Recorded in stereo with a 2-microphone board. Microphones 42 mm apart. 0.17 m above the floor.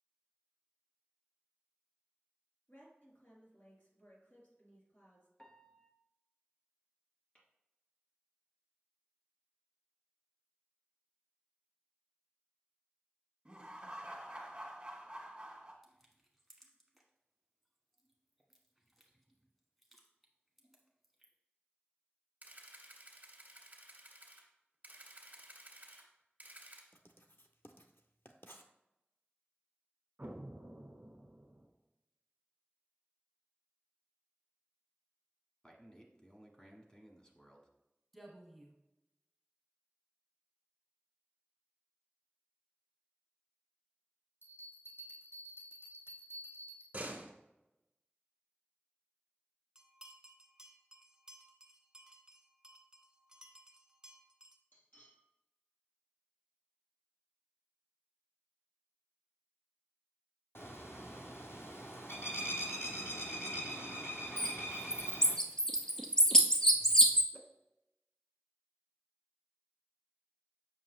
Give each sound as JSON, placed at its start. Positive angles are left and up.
{"t": 2.7, "sound": "a woman speaking", "side_deg": 50, "distance_m": 3.0}
{"t": 5.4, "sound": "a piano", "side_deg": 20, "distance_m": 1.0}
{"t": 7.3, "sound": "tapping", "side_deg": 30, "distance_m": 2.5}
{"t": 13.4, "sound": "laughter", "side_deg": -25, "distance_m": 1.7}
{"t": 15.8, "sound": "crushing", "side_deg": 0, "distance_m": 1.2}
{"t": 22.4, "sound": "a camera shutter", "side_deg": -40, "distance_m": 1.7}
{"t": 26.9, "sound": "writing", "side_deg": 65, "distance_m": 0.7}
{"t": 30.2, "sound": "an explosion", "side_deg": -45, "distance_m": 1.3}
{"t": 35.6, "sound": "a man speaking", "side_deg": 25, "distance_m": 1.2}
{"t": 38.1, "sound": "a woman speaking", "side_deg": 5, "distance_m": 1.1}
{"t": 44.4, "sound": "a bell", "side_deg": 65, "distance_m": 1.6}
{"t": 46.9, "sound": "a door slam", "side_deg": -40, "distance_m": 1.1}
{"t": 49.8, "sound": "a bell", "side_deg": -20, "distance_m": 0.6}
{"t": 54.7, "sound": "cutlery clinking", "side_deg": 45, "distance_m": 3.0}
{"t": 60.5, "sound": "a bird", "side_deg": 85, "distance_m": 1.1}
{"t": 64.4, "sound": "a bird", "side_deg": 15, "distance_m": 0.8}
{"t": 67.3, "sound": "a whoosh", "side_deg": 30, "distance_m": 0.6}